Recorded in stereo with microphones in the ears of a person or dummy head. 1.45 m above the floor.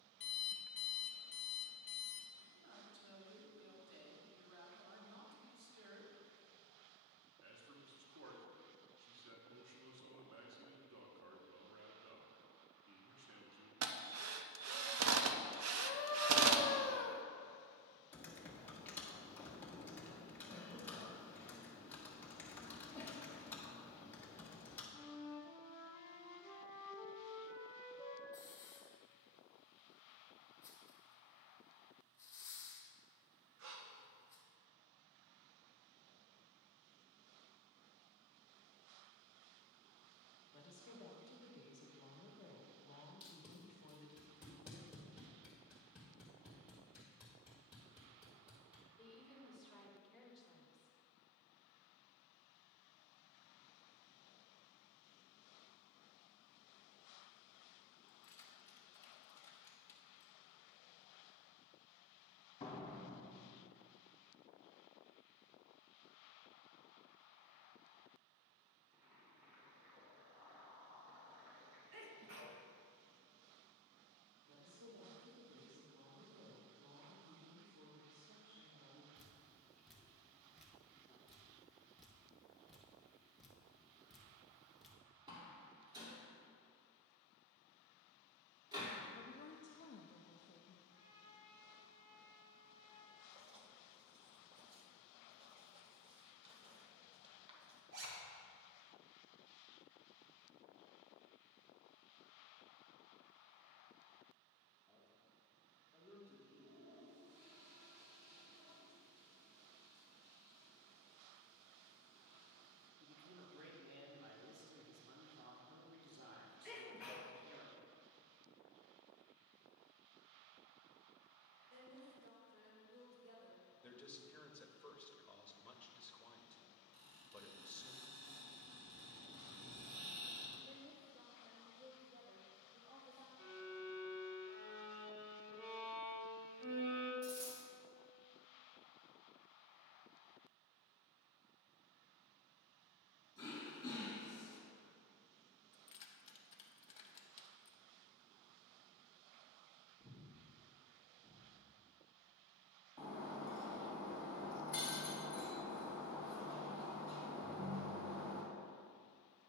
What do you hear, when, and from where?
0.2 s an alarm clock: 50° left (ahead or behind), 0.9 m
2.5 s a man speaking: 75° right (ahead or behind), 1.4 m
7.4 s a man speaking: 80° right, 1.1 m
13.8 s a drill: 90° right, 0.5 m
15.8 s a scream: 45° left (ahead or behind), 1.1 m
18.1 s typing on a keyboard: 10° left (ahead or behind), 1.2 m
24.9 s a flute: 15° right (ahead or behind), 1.6 m
28.3 s a hiss: 15° left (ahead or behind), 1.6 m
33.6 s breathing: 70° right (ahead or behind), 0.6 m
40.5 s a woman speaking: 40° left (ahead or behind), 1.3 m
43.2 s tape being pulled: 5° right (ahead or behind), 1.8 m
49.0 s a woman speaking: centre (ahead or behind), 3 m
58.1 s keys jangling: 15° left (ahead or behind), 1.1 m
62.6 s a door slam: 25° left (ahead or behind), 1.9 m
68.9 s boiling: 35° right (ahead or behind), 2.5 m
71.9 s a sneeze: 70° right (ahead or behind), 1.5 m
74.5 s a woman speaking: 80° right, 1.6 m
79.2 s dripping: centre (ahead or behind), 1.0 m
85.3 s a door slam: 25° right (ahead or behind), 2.5 m
89.2 s a woman speaking: 45° left (ahead or behind), 0.5 m
90.9 s a trumpet: 35° right (ahead or behind), 2.5 m
93.3 s writing: 35° right (ahead or behind), 1.5 m
97.9 s a zipper: 75° right (ahead or behind), 1.7 m
104.9 s a man speaking: 15° right (ahead or behind), 2.5 m
106.5 s a toilet flushing: 65° right (ahead or behind), 2.0 m
113.0 s a man speaking: 55° right (ahead or behind), 1.3 m
116.6 s a sneeze: 5° right (ahead or behind), 1.5 m
121.7 s a woman speaking: 55° right (ahead or behind), 2 m
123.8 s a man speaking: 5° left (ahead or behind), 1.2 m
126.9 s a squeak: 75° right (ahead or behind), 1.6 m
130.7 s a woman speaking: 35° right (ahead or behind), 0.9 m
133.4 s a violin: 55° right (ahead or behind), 1.7 m
137.2 s a dropped coin: 65° right (ahead or behind), 2.5 m
143.4 s throat clearing: 15° left (ahead or behind), 3 m
145.7 s keys jangling: 35° left (ahead or behind), 0.8 m
150.0 s breathing: 5° right (ahead or behind), 1.6 m
153.0 s breaking glass: 15° right (ahead or behind), 3 m
157.4 s a ringtone: 30° right (ahead or behind), 0.8 m